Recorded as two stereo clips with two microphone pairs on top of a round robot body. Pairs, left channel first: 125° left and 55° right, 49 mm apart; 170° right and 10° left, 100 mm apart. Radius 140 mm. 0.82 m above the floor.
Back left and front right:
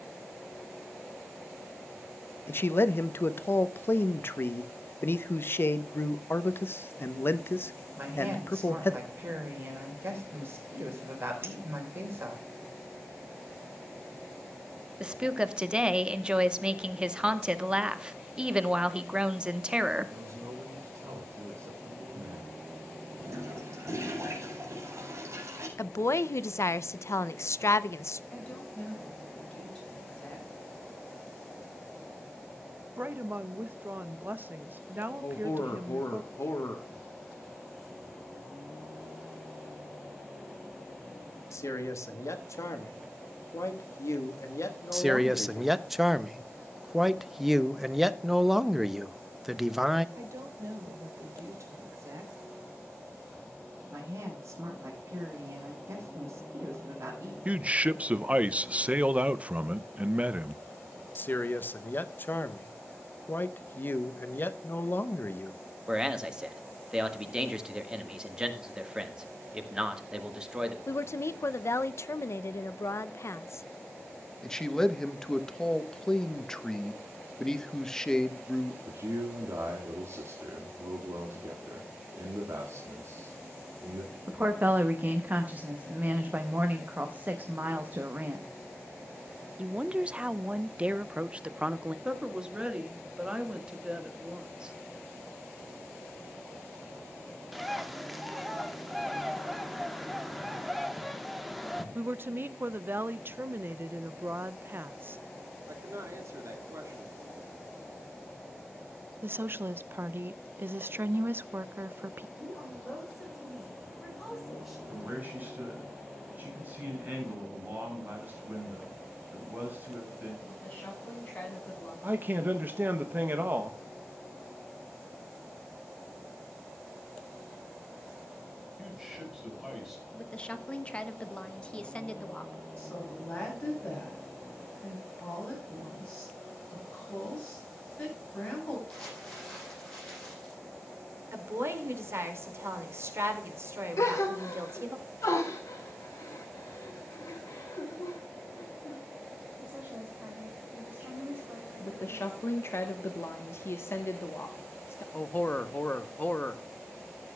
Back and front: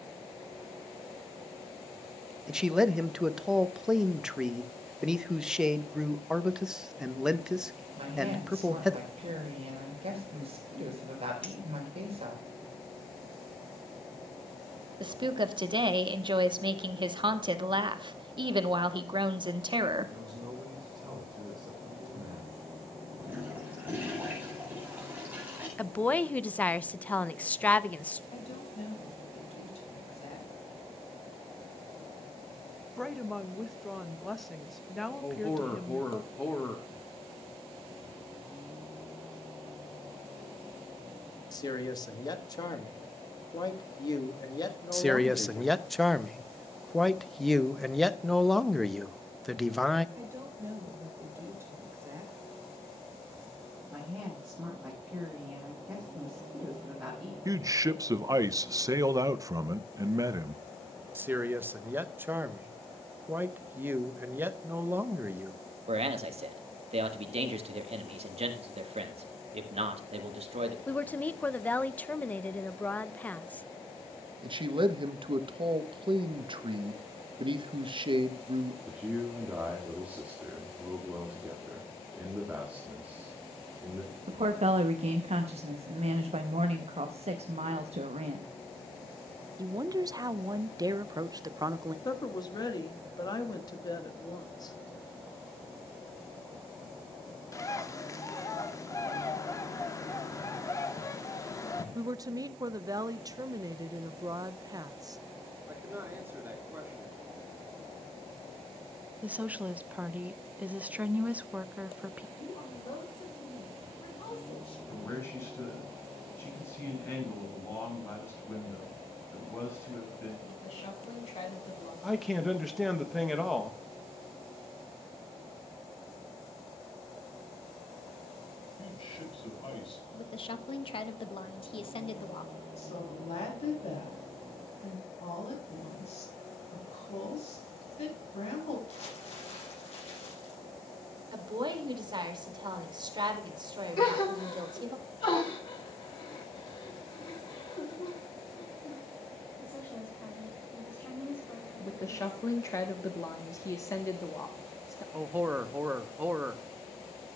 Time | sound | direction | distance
2.5 | a man speaking | 100° left | 0.9 m
8.0 | a woman speaking | 15° right | 4 m
11.4 | a clink | 95° right | 1.9 m
15.0 | a woman speaking | 5° right | 1.1 m
20.1 | a man speaking | 45° right | 4.5 m
23.2 | a toilet flushing | 65° right | 4.5 m
25.8 | a woman speaking | 120° left | 0.6 m
28.3 | a woman speaking | 165° right | 6.5 m
33.0 | a woman speaking | 90° right | 0.9 m
35.2 | a man speaking | 125° left | 1.2 m
41.5 | a man speaking | 140° left | 1.5 m
44.9 | a man speaking | 105° right | 0.7 m
50.1 | a woman speaking | 60° right | 3.5 m
53.9 | a woman speaking | 65° right | 4.5 m
57.5 | a man speaking | 35° right | 0.6 m
61.1 | a man speaking | 80° left | 0.8 m
65.9 | a man speaking | 15° left | 1.6 m
70.9 | a woman speaking | 125° left | 0.6 m
74.4 | a man speaking | 40° left | 1.0 m
78.9 | a man speaking | 70° right | 2 m
84.3 | a woman speaking | 5° right | 0.9 m
89.6 | a woman speaking | 25° right | 0.6 m
92.0 | a woman speaking | 125° right | 1.6 m
97.5 | a bird | 135° right | 1.2 m
102.0 | a woman speaking | 45° right | 0.6 m
105.7 | a man speaking | 65° right | 2.5 m
109.2 | a woman speaking | 70° right | 0.6 m
112.4 | a woman speaking | 145° right | 8 m
114.9 | a man speaking | 105° right | 6 m
120.4 | a woman speaking | 175° right | 8 m
122.0 | a man speaking | 85° right | 0.9 m
128.8 | a man speaking | 140° right | 5 m
130.1 | a woman speaking | 165° right | 1.2 m
132.8 | a woman speaking | 170° right | 8 m
138.9 | crumpling | 165° right | 8 m
141.3 | a woman speaking | 35° right | 2 m
144.0 | a gasp | 150° left | 2.5 m
149.6 | a woman speaking | 105° right | 3 m
151.8 | a woman speaking | 145° left | 1.2 m
155.1 | a man speaking | 80° left | 0.9 m